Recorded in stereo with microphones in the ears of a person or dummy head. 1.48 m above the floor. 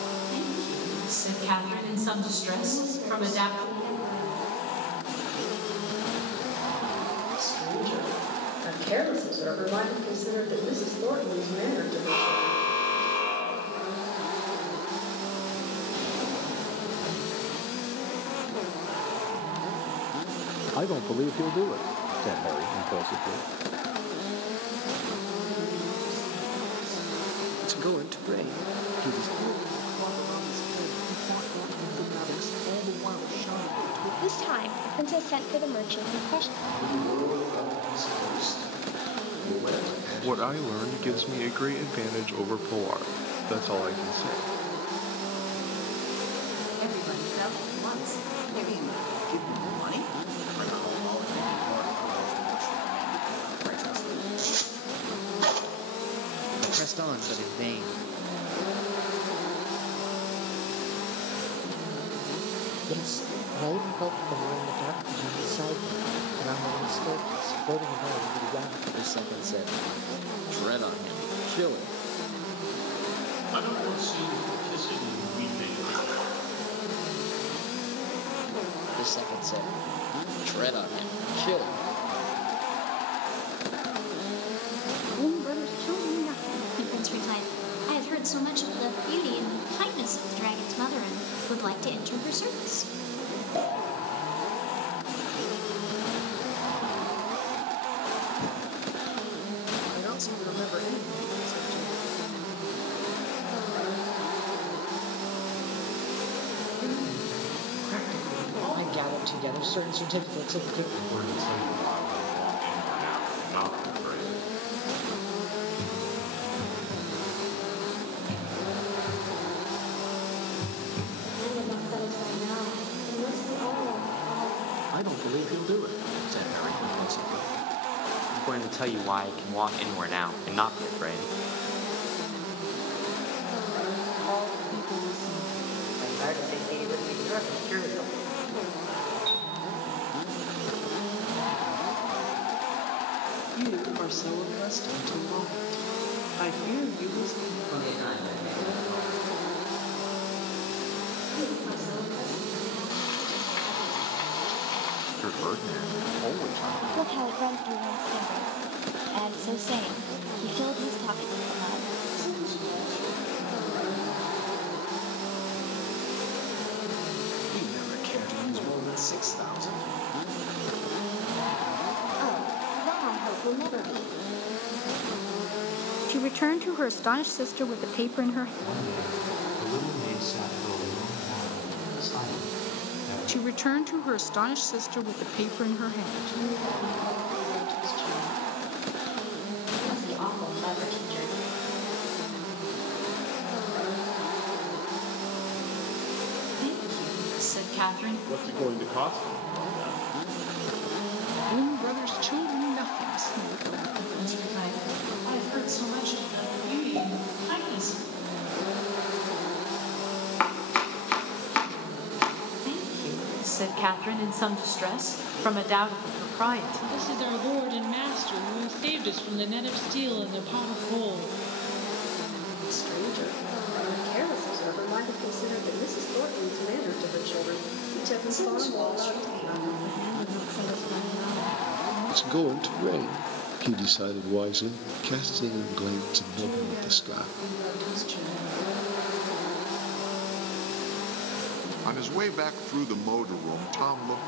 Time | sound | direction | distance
0.3 | a woman speaking | 65° right (ahead or behind) | 5.5 m
2.5 | a woman speaking | 90° right | 6.5 m
7.4 | a woman speaking | 20° right (ahead or behind) | 8 m
12.1 | a car horn | 20° right (ahead or behind) | 7 m
15.9 | a drawer | 25° right (ahead or behind) | 2.5 m
20.8 | a man speaking | 10° left (ahead or behind) | 0.6 m
25.4 | a woman speaking | 55° right (ahead or behind) | 4.5 m
27.6 | a man speaking | 70° right (ahead or behind) | 0.6 m
29.4 | a woman speaking | 55° right (ahead or behind) | 0.5 m
34.2 | a woman speaking | 50° left (ahead or behind) | 1.3 m
36.6 | a man speaking | 75° right (ahead or behind) | 6 m
40.2 | a man speaking | 15° right (ahead or behind) | 0.6 m
46.8 | a woman speaking | 75° right (ahead or behind) | 3 m
48.5 | a man speaking | 80° left | 3 m
54.4 | a zipper | 55° right (ahead or behind) | 1.6 m
56.6 | a man speaking | 50° right (ahead or behind) | 0.7 m
62.9 | a man speaking | 20° right (ahead or behind) | 0.5 m
69.0 | a man speaking | 60° right (ahead or behind) | 0.5 m
73.5 | a man speaking | 75° right (ahead or behind) | 6 m
75.8 | a splash | 85° right | 6.5 m
79.0 | a man speaking | 45° left (ahead or behind) | 1.4 m
85.2 | a woman speaking | 10° left (ahead or behind) | 0.8 m
86.8 | a woman speaking | 80° left | 2.5 m
93.5 | a pop | 20° right (ahead or behind) | 9.5 m
98.4 | typing on a keyboard | 40° left (ahead or behind) | 0.7 m
99.9 | a woman speaking | 70° left (ahead or behind) | 1.9 m
106.8 | a woman speaking | 5° right (ahead or behind) | 6 m
108.7 | a man speaking | 25° right (ahead or behind) | 1.4 m
110.9 | a man speaking | 65° right (ahead or behind) | 5.5 m
115.8 | footsteps | 65° right (ahead or behind) | 7 m
121.2 | a woman speaking | 10° left (ahead or behind) | 4.5 m
124.9 | a man speaking | 70° right (ahead or behind) | 1.2 m
128.3 | a man speaking | 5° right (ahead or behind) | 0.9 m
134.3 | a woman speaking | 15° left (ahead or behind) | 0.8 m
136.0 | a man speaking | 15° right (ahead or behind) | 3.5 m
139.3 | a piano | 60° right (ahead or behind) | 6.5 m
143.6 | a woman speaking | 45° left (ahead or behind) | 2.5 m
147.4 | a man speaking | 75° right (ahead or behind) | 3.5 m
151.3 | a woman speaking | 15° right (ahead or behind) | 7.5 m
152.9 | frying | 20° left (ahead or behind) | 2.5 m
155.2 | a man speaking | 15° left (ahead or behind) | 0.9 m
156.9 | a woman speaking | 30° right (ahead or behind) | 0.5 m
162.1 | a man speaking | 40° right (ahead or behind) | 4.5 m
167.5 | a man speaking | 75° left (ahead or behind) | 2.5 m
172.2 | a woman speaking | 45° left (ahead or behind) | 2.5 m
176.1 | a woman speaking | 10° left (ahead or behind) | 0.6 m
178.6 | a man speaking | 30° left (ahead or behind) | 4 m
183.3 | a woman speaking | 65° left (ahead or behind) | 0.7 m
186.2 | a woman speaking | 25° left (ahead or behind) | 4.5 m
189.7 | a woman speaking | 10° right (ahead or behind) | 6 m
196.6 | a woman speaking | 75° right (ahead or behind) | 2.5 m
198.3 | a man speaking | 10° right (ahead or behind) | 1.4 m
201.5 | a woman speaking | 50° right (ahead or behind) | 0.6 m
204.0 | a woman speaking | 80° right | 8 m
206.9 | a pop | 45° right (ahead or behind) | 5.5 m
210.4 | chopping | 5° left (ahead or behind) | 2.5 m
212.7 | a woman speaking | 15° right (ahead or behind) | 1.9 m
216.9 | a woman speaking | 35° right (ahead or behind) | 1.6 m
222.7 | a woman speaking | 65° left (ahead or behind) | 2.5 m
228.3 | a man speaking | 85° right | 5.5 m
229.8 | a woman speaking | 60° left (ahead or behind) | 1.2 m
232.1 | a man speaking | 30° right (ahead or behind) | 0.7 m
236.3 | a woman speaking | 65° right (ahead or behind) | 2.5 m
241.8 | a man speaking | 60° right (ahead or behind) | 0.6 m